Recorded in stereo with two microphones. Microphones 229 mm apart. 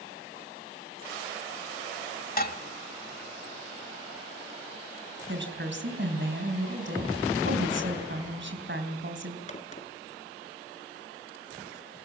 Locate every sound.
2.4 s dishes clattering: 40° left (ahead or behind), 1.2 m
5.3 s a woman speaking: 50° right (ahead or behind), 3.5 m
9.5 s a crack: 30° left (ahead or behind), 1.6 m